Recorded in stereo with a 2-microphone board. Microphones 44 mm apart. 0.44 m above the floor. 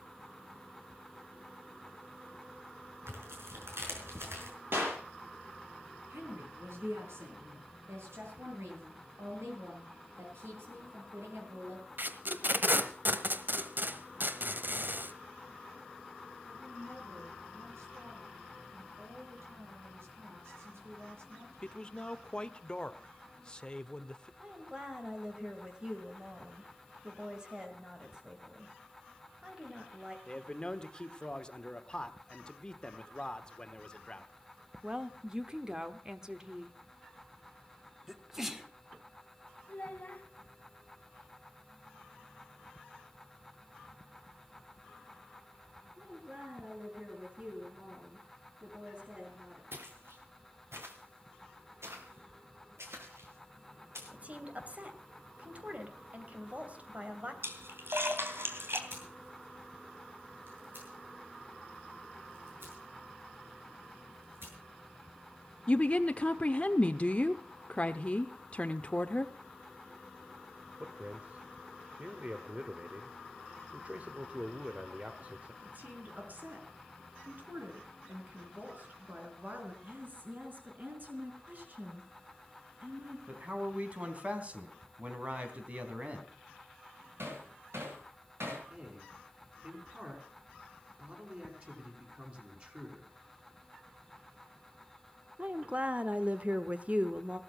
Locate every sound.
3.1 s tearing paper: 80° right, 5 m
4.7 s a clap: 70° right (ahead or behind), 8.5 m
6.1 s a woman speaking: 80° right, 5 m
7.9 s a woman speaking: 80° right, 9.5 m
12.0 s tape being pulled: 55° right (ahead or behind), 1.2 m
16.5 s a woman speaking: 80° right, 9.5 m
21.6 s a man speaking: 20° left (ahead or behind), 1.0 m
24.4 s a woman speaking: 20° right (ahead or behind), 2.5 m
30.3 s a man speaking: 20° left (ahead or behind), 1.3 m
34.8 s a woman speaking: 20° right (ahead or behind), 1.2 m
38.1 s a sneeze: 10° right (ahead or behind), 1.6 m
39.7 s a child speaking: 30° left (ahead or behind), 3 m
46.0 s a woman speaking: 35° right (ahead or behind), 7 m
49.7 s footsteps: 65° right (ahead or behind), 2.5 m; by 54.0 s 85° right, 4.5 m
54.1 s a woman speaking: 35° right (ahead or behind), 3 m
57.4 s a splash: 70° right (ahead or behind), 2.5 m
58.9 s scissors: 60° right (ahead or behind), 8.5 m
65.7 s a woman speaking: 25° left (ahead or behind), 0.8 m
70.8 s a man speaking: 35° right (ahead or behind), 1.3 m
75.6 s a woman speaking: 45° right (ahead or behind), 5 m
79.8 s a woman speaking: 45° right (ahead or behind), 5 m
83.3 s a man speaking: 35° right (ahead or behind), 3 m
87.2 s hammering: 75° right (ahead or behind), 5 m
88.7 s a man speaking: 30° right (ahead or behind), 6 m
95.4 s a woman speaking: 35° right (ahead or behind), 0.9 m